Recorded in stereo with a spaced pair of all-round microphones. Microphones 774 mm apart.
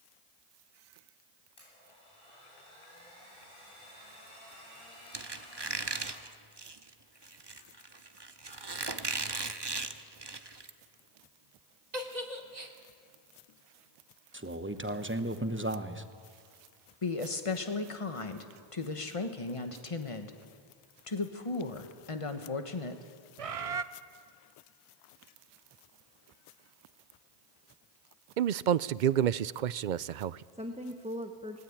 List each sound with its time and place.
1.6 s a blender: 40° left (ahead or behind), 10 m
5.1 s a squeak: 35° right (ahead or behind), 0.9 m
11.9 s a giggle: 60° right (ahead or behind), 1.8 m
14.3 s a man speaking: 15° right (ahead or behind), 1.0 m
17.0 s a woman speaking: 45° left (ahead or behind), 1.3 m
23.4 s a bird: 50° right (ahead or behind), 0.7 m
28.4 s a man speaking: 75° right (ahead or behind), 0.7 m
30.5 s a woman speaking: 10° right (ahead or behind), 1.1 m